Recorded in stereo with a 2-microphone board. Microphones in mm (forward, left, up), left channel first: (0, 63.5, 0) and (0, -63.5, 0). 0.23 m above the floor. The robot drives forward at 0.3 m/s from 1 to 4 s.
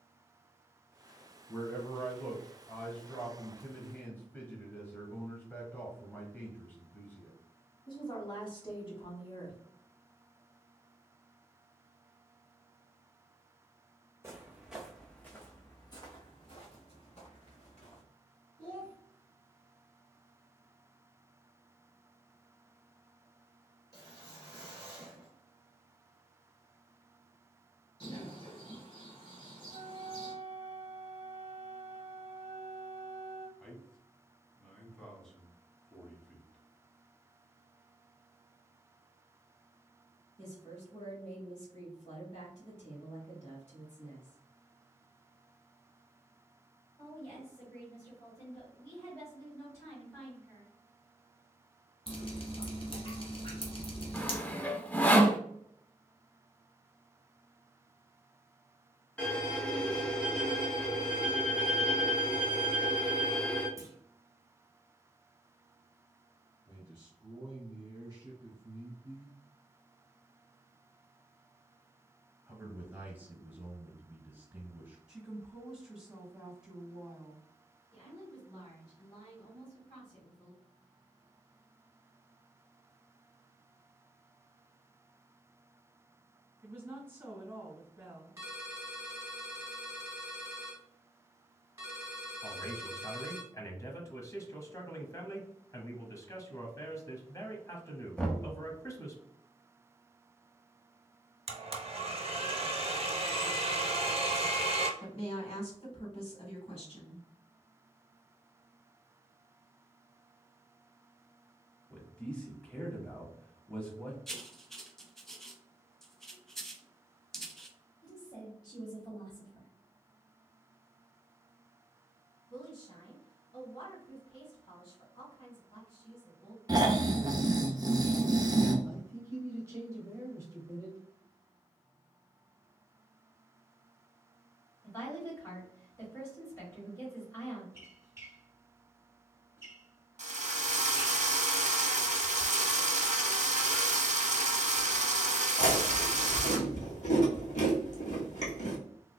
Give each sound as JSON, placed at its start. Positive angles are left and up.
{"t": 1.5, "sound": "a man speaking", "side_deg": 10, "distance_m": 1.5}
{"t": 7.9, "sound": "a woman speaking", "side_deg": 40, "distance_m": 1.5}
{"t": 14.2, "sound": "footsteps", "side_deg": -20, "distance_m": 1.0}
{"t": 18.6, "sound": "a child speaking", "side_deg": 40, "distance_m": 1.1}
{"t": 23.9, "sound": "a whoosh", "side_deg": -30, "distance_m": 1.5}
{"t": 28.0, "sound": "a bird", "side_deg": 45, "distance_m": 1.6}
{"t": 29.7, "sound": "a flute", "side_deg": -60, "distance_m": 0.7}
{"t": 33.6, "sound": "a man speaking", "side_deg": 5, "distance_m": 1.4}
{"t": 40.4, "sound": "a woman speaking", "side_deg": 50, "distance_m": 1.9}
{"t": 47.0, "sound": "a woman speaking", "side_deg": 25, "distance_m": 1.6}
{"t": 52.1, "sound": "dripping", "side_deg": 45, "distance_m": 1.0}
{"t": 54.1, "sound": "sawing", "side_deg": 15, "distance_m": 0.6}
{"t": 59.2, "sound": "a violin", "side_deg": 10, "distance_m": 1.6}
{"t": 63.8, "sound": "a clunk", "side_deg": -25, "distance_m": 0.9}
{"t": 66.7, "sound": "a man speaking", "side_deg": -30, "distance_m": 1.4}
{"t": 72.5, "sound": "a man speaking", "side_deg": -15, "distance_m": 1.5}
{"t": 75.1, "sound": "a woman speaking", "side_deg": -5, "distance_m": 1.8}
{"t": 77.9, "sound": "a woman speaking", "side_deg": 35, "distance_m": 1.7}
{"t": 86.6, "sound": "a woman speaking", "side_deg": -20, "distance_m": 1.7}
{"t": 88.4, "sound": "a ringtone", "side_deg": -20, "distance_m": 1.6}
{"t": 92.4, "sound": "a man speaking", "side_deg": 25, "distance_m": 1.1}
{"t": 98.2, "sound": "knocking", "side_deg": 10, "distance_m": 0.9}
{"t": 101.5, "sound": "a blender", "side_deg": -50, "distance_m": 0.7}
{"t": 105.0, "sound": "a woman speaking", "side_deg": 50, "distance_m": 1.7}
{"t": 111.9, "sound": "a man speaking", "side_deg": 10, "distance_m": 1.3}
{"t": 114.3, "sound": "writing", "side_deg": 5, "distance_m": 0.6}
{"t": 118.0, "sound": "a woman speaking", "side_deg": 30, "distance_m": 1.1}
{"t": 122.5, "sound": "a woman speaking", "side_deg": 45, "distance_m": 1.9}
{"t": 126.7, "sound": "snoring", "side_deg": -30, "distance_m": 0.6}
{"t": 128.8, "sound": "a man speaking", "side_deg": -20, "distance_m": 1.1}
{"t": 134.8, "sound": "a woman speaking", "side_deg": 20, "distance_m": 1.7}
{"t": 137.7, "sound": "a squeak", "side_deg": -20, "distance_m": 0.7}
{"t": 140.2, "sound": "a drill", "side_deg": -60, "distance_m": 0.7}
{"t": 145.6, "sound": "chewing", "side_deg": 65, "distance_m": 1.6}